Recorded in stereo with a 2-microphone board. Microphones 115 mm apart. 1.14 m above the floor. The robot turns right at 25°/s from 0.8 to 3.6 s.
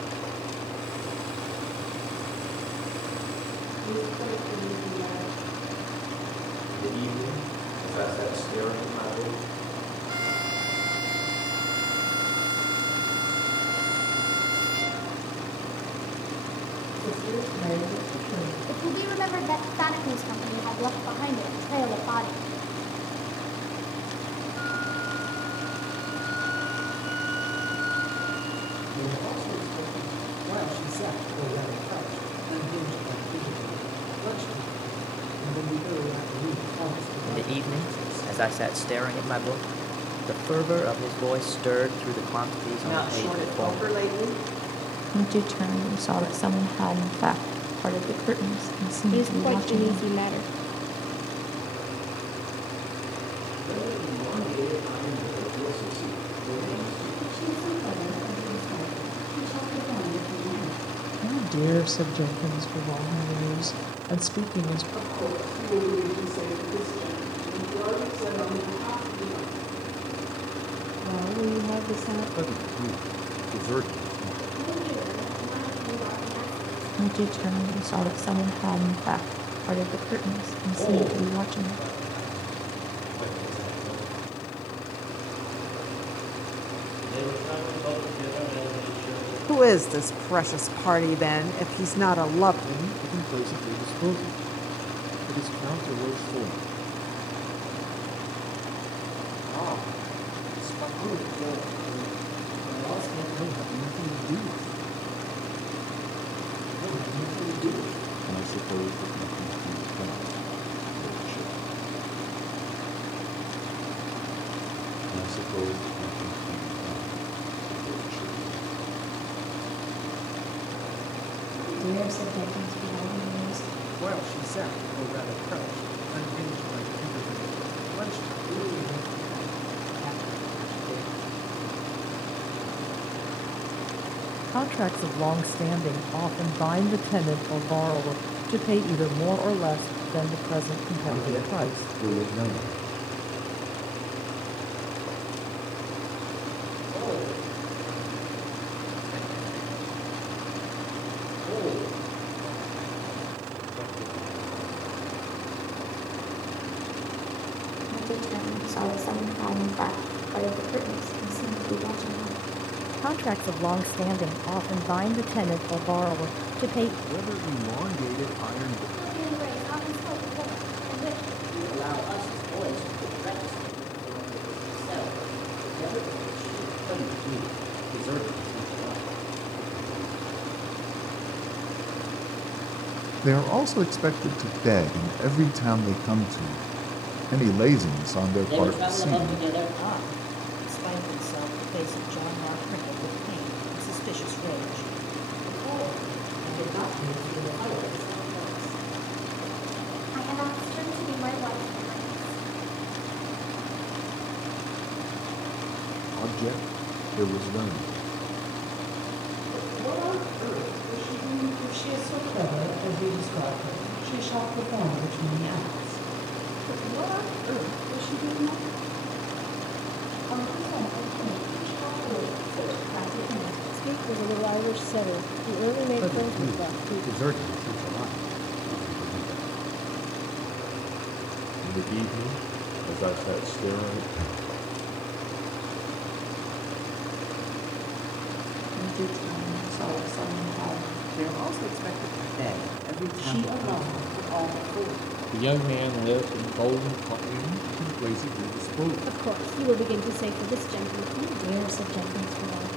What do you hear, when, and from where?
3.8 s a woman speaking: 80° right, 9.5 m
6.7 s a man speaking: 50° left (ahead or behind), 10 m
10.1 s a violin: 40° right (ahead or behind), 1.6 m
17.0 s a woman speaking: 20° left (ahead or behind), 5.5 m
18.7 s a woman speaking: 30° left (ahead or behind), 1.5 m
24.6 s a flute: 5° left (ahead or behind), 5 m
28.9 s a man speaking: 55° left (ahead or behind), 7 m
30.5 s a man speaking: 60° right (ahead or behind), 3 m
37.3 s a man speaking: 5° right (ahead or behind), 1.0 m
42.8 s a man speaking: 25° right (ahead or behind), 3.5 m
45.1 s a woman speaking: centre (ahead or behind), 1.2 m
49.1 s a woman speaking: 70° left (ahead or behind), 0.6 m
53.6 s a man speaking: 70° right (ahead or behind), 9 m
57.2 s a woman speaking: 20° left (ahead or behind), 8 m
61.2 s a woman speaking: 35° left (ahead or behind), 1.0 m
64.9 s a woman speaking: 35° right (ahead or behind), 8 m
71.0 s a woman speaking: 65° right (ahead or behind), 1.2 m
72.4 s a man speaking: 20° left (ahead or behind), 0.8 m
74.6 s a woman speaking: 80° right, 9.5 m
77.0 s a woman speaking: 5° right (ahead or behind), 1.3 m
80.8 s a man speaking: 55° left (ahead or behind), 7 m
87.0 s a man speaking: 20° right (ahead or behind), 7 m
89.5 s a woman speaking: 25° left (ahead or behind), 0.6 m
92.6 s a man speaking: 40° right (ahead or behind), 1.3 m
99.5 s a man speaking: 50° left (ahead or behind), 3 m
101.0 s a man speaking: 15° left (ahead or behind), 10 m
103.3 s a man speaking: 25° right (ahead or behind), 0.6 m
106.8 s a man speaking: 55° right (ahead or behind), 3 m
108.3 s a man speaking: 80° left, 0.7 m
115.1 s a man speaking: centre (ahead or behind), 2 m
121.6 s a woman speaking: 30° right (ahead or behind), 6 m
124.0 s a man speaking: centre (ahead or behind), 1.8 m
128.4 s a man speaking: 25° right (ahead or behind), 3 m
134.5 s a woman speaking: 15° left (ahead or behind), 0.9 m
141.0 s a man speaking: 5° right (ahead or behind), 2 m
146.9 s a man speaking: 15° right (ahead or behind), 9 m
151.5 s a man speaking: 10° right (ahead or behind), 4 m
157.9 s a woman speaking: 30° left (ahead or behind), 2.5 m
163.0 s a woman speaking: 15° left (ahead or behind), 0.6 m
167.1 s a man speaking: 25° left (ahead or behind), 0.6 m
169.0 s a woman speaking: 15° right (ahead or behind), 4.5 m
171.5 s a man speaking: 5° left (ahead or behind), 9.5 m
176.9 s a man speaking: 40° right (ahead or behind), 3 m
183.2 s a man speaking: 30° right (ahead or behind), 0.7 m
188.4 s a man speaking: 55° right (ahead or behind), 2.5 m
189.8 s a man speaking: 75° left (ahead or behind), 1.9 m
195.4 s a man speaking: 65° right (ahead or behind), 3.5 m
200.1 s a woman speaking: 15° left (ahead or behind), 5 m
206.1 s a man speaking: 40° left (ahead or behind), 1.1 m
209.5 s a woman speaking: 75° right (ahead or behind), 3.5 m
211.6 s a woman speaking: 90° right, 4.5 m
216.7 s a woman speaking: 55° right (ahead or behind), 1.6 m
220.3 s a woman speaking: 45° left (ahead or behind), 6.5 m
223.7 s a woman speaking: 60° left (ahead or behind), 0.7 m
226.0 s a man speaking: 10° right (ahead or behind), 0.9 m
231.6 s a man speaking: 60° left (ahead or behind), 0.9 m
234.1 s breathing: 30° left (ahead or behind), 0.6 m
238.8 s a woman speaking: 25° right (ahead or behind), 2.5 m
241.2 s a man speaking: 20° right (ahead or behind), 2 m
243.2 s a woman speaking: 70° right (ahead or behind), 3.5 m
245.3 s a man speaking: 65° left (ahead or behind), 0.9 m
247.3 s a man speaking: 25° right (ahead or behind), 1.2 m
249.1 s a woman speaking: 65° right (ahead or behind), 0.7 m
251.2 s a woman speaking: 55° right (ahead or behind), 1.9 m